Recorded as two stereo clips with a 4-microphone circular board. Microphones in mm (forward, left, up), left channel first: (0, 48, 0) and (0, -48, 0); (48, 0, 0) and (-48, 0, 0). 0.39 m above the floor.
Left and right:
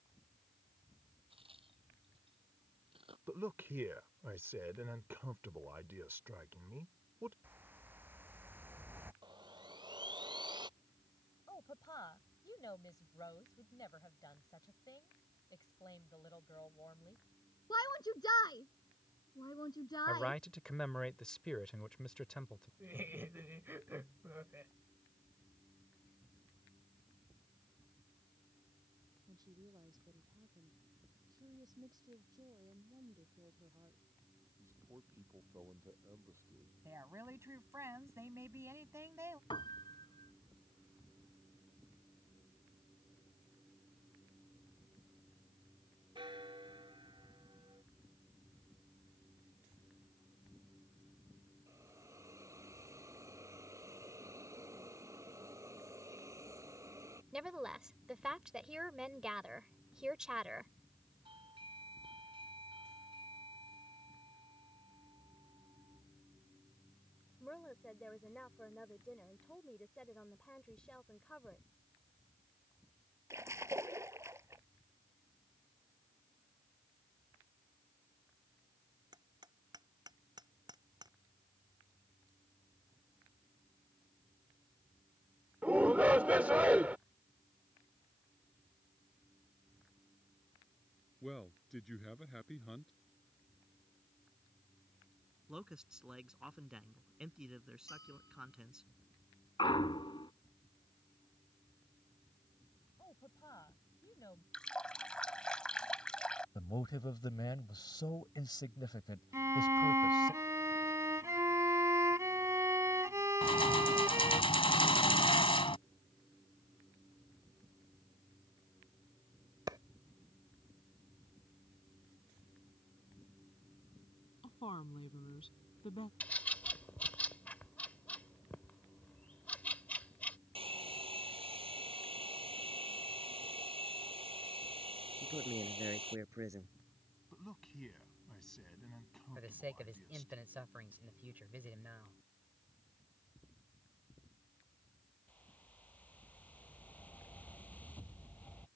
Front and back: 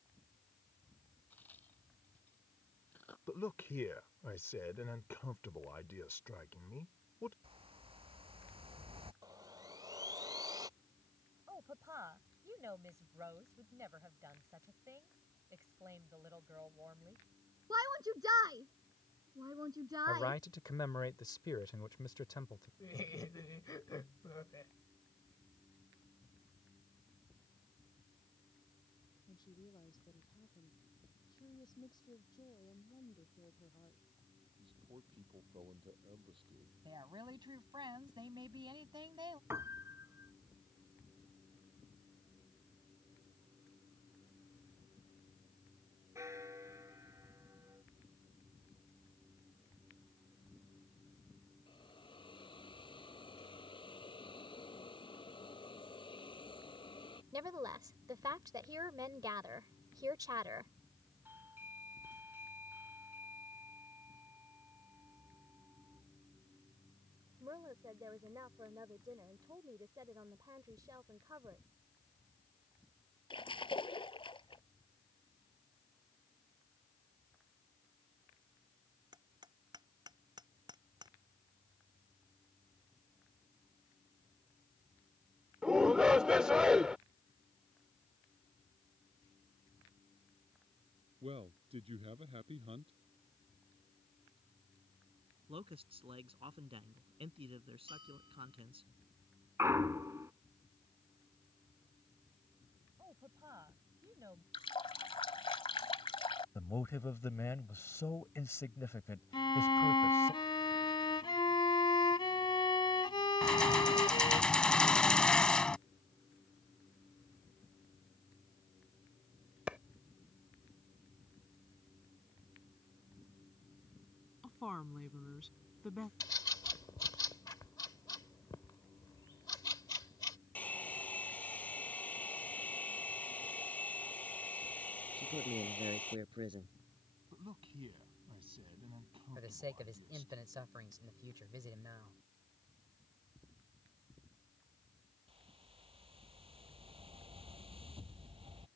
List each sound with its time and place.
1.3 s a crack: 75° right
3.3 s a man speaking: 45° right
7.4 s a whoosh: 160° right
9.2 s sawing: 130° right
11.5 s a woman speaking: 125° left
17.7 s a shout: 130° left
20.1 s a man speaking: 10° left
22.8 s laughter: 30° right
29.3 s a woman speaking: 45° right
34.6 s a man speaking: 150° right
36.9 s a woman speaking: 150° right
39.5 s a piano: 120° left
46.1 s a bell: 125° right
51.7 s a hiss: 30° right
57.3 s a woman speaking: 170° right
61.2 s a doorbell: 115° right
67.4 s a woman speaking: 165° left
73.3 s a splash: 30° right
79.1 s hammering: 135° right
85.6 s a shout: 120° right
91.2 s a man speaking: straight behind
95.5 s a man speaking: 175° right
97.9 s a bell: 145° left
99.6 s a clunk: 120° left
103.0 s a woman speaking: 135° left
104.5 s a running tap: 10° left
106.5 s a man speaking: 60° left
109.3 s a violin: 35° right
113.4 s keys jangling: 80° left
119.7 s a clap: 105° right
124.4 s a woman speaking: 90° left
126.2 s a bird: 25° left
130.6 s a hair dryer: 75° right
135.2 s a man speaking: 145° right
137.3 s a man speaking: 175° left
139.3 s a man speaking: 155° right
145.3 s a whoosh: 165° left